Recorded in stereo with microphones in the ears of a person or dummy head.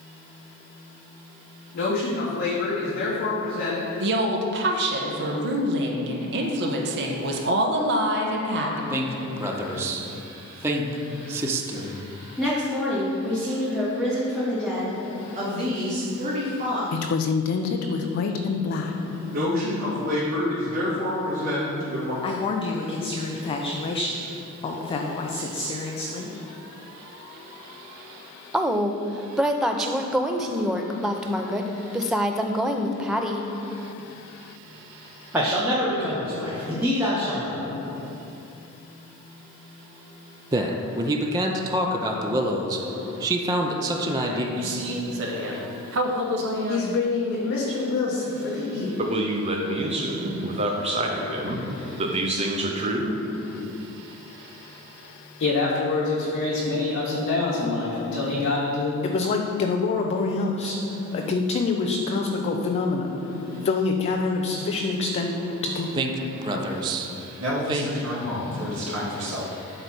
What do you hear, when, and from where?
1.7 s a man speaking: 45° left (ahead or behind), 3 m
4.0 s a woman speaking: 60° right (ahead or behind), 1.4 m
8.9 s a man speaking: 5° right (ahead or behind), 1.1 m
12.4 s a woman speaking: 5° right (ahead or behind), 2 m
15.3 s a woman speaking: 50° right (ahead or behind), 2 m
16.9 s a woman speaking: 50° left (ahead or behind), 0.7 m
19.3 s a man speaking: 75° right (ahead or behind), 2.5 m
22.2 s a woman speaking: 25° left (ahead or behind), 0.7 m
28.5 s a woman speaking: 5° left (ahead or behind), 0.5 m
35.3 s a man speaking: 20° right (ahead or behind), 1.2 m
40.5 s a man speaking: 15° right (ahead or behind), 0.6 m
44.5 s a man speaking: 65° right (ahead or behind), 1.4 m
46.7 s a woman speaking: 55° left (ahead or behind), 1.7 m
49.0 s a man speaking: 45° right (ahead or behind), 1.0 m
55.4 s a man speaking: 60° left (ahead or behind), 2.5 m
59.0 s a man speaking: 30° left (ahead or behind), 0.5 m
66.0 s a man speaking: 25° right (ahead or behind), 0.9 m
67.4 s a man speaking: 85° right, 3 m